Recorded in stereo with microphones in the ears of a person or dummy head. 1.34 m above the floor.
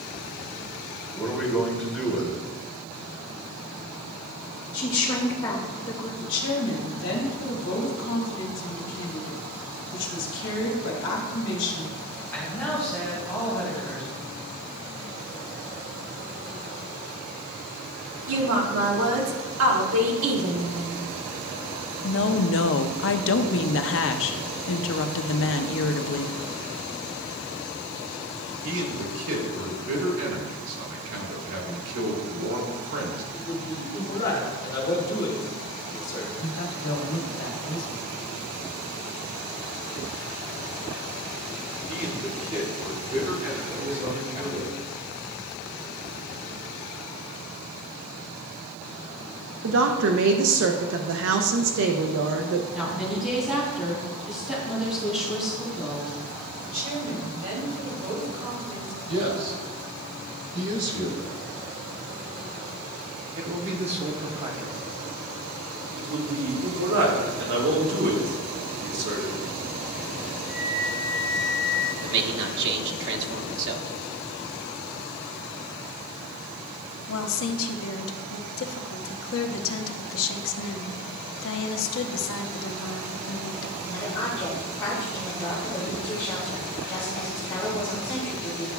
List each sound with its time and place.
1.1 s a man speaking: 5° left (ahead or behind), 2.5 m
4.7 s a woman speaking: 25° left (ahead or behind), 1.5 m
6.2 s a woman speaking: 60° left (ahead or behind), 2 m
12.3 s a man speaking: 15° left (ahead or behind), 2 m
18.3 s a woman speaking: 90° right, 1.5 m
22.0 s a woman speaking: 65° left (ahead or behind), 0.5 m
28.6 s a man speaking: 80° right, 1.8 m
33.3 s a man speaking: 50° left (ahead or behind), 2 m
36.4 s a man speaking: 80° left, 1.7 m
41.9 s a man speaking: 30° right (ahead or behind), 1.6 m
43.6 s a man speaking: 50° right (ahead or behind), 3.5 m
49.6 s a woman speaking: 70° right (ahead or behind), 0.6 m
52.7 s a woman speaking: centre (ahead or behind), 3.5 m
56.6 s a woman speaking: 35° right (ahead or behind), 2.5 m
59.1 s a man speaking: 90° right, 3.5 m
63.4 s a man speaking: 30° right (ahead or behind), 1.1 m
66.0 s a man speaking: 60° right (ahead or behind), 1.9 m
70.5 s a flute: 5° left (ahead or behind), 1.0 m
72.0 s a man speaking: 65° right (ahead or behind), 1.1 m
77.1 s a woman speaking: 75° left (ahead or behind), 0.9 m
83.8 s a woman speaking: 20° left (ahead or behind), 2 m